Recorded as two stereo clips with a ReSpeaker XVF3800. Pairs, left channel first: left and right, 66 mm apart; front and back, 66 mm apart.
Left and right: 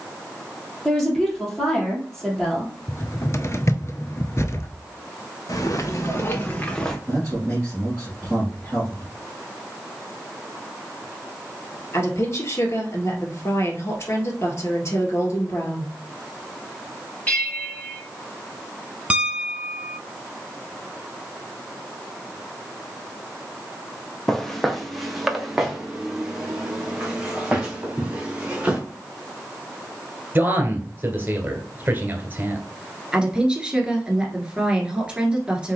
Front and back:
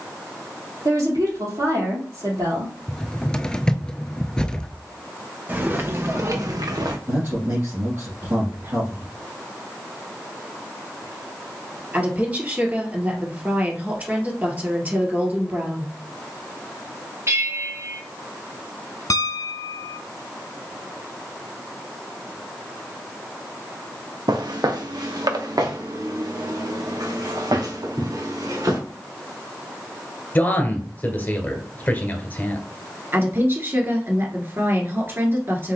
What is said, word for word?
"There is a beautiful fire," said Belle. That's what makes them look so plump and healthy. Add a pinch of sugar and let them fry in hot rendered butter until a golden brown. "John," said the sailor, stretching out his hand. Add a pinch of sugar and let them fry in hot rendered butter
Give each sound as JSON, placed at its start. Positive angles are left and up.
{"t": 0.8, "sound": "a woman speaking", "azimuth_deg": 175, "distance_m": 3.0}
{"t": 2.9, "sound": "a cupboard door", "azimuth_deg": 70, "distance_m": 0.5}
{"t": 5.5, "sound": "footsteps", "azimuth_deg": 120, "distance_m": 1.8}
{"t": 7.1, "sound": "a man speaking", "azimuth_deg": 160, "distance_m": 2.5}
{"t": 11.9, "sound": "a woman speaking", "azimuth_deg": 120, "distance_m": 1.8}
{"t": 17.3, "sound": "a bell", "azimuth_deg": 155, "distance_m": 2.5}
{"t": 19.1, "sound": "a piano", "azimuth_deg": -15, "distance_m": 0.7}
{"t": 24.3, "sound": "footsteps", "azimuth_deg": 175, "distance_m": 1.2}
{"t": 30.4, "sound": "a man speaking", "azimuth_deg": -50, "distance_m": 1.4}
{"t": 33.1, "sound": "a woman speaking", "azimuth_deg": -155, "distance_m": 1.3}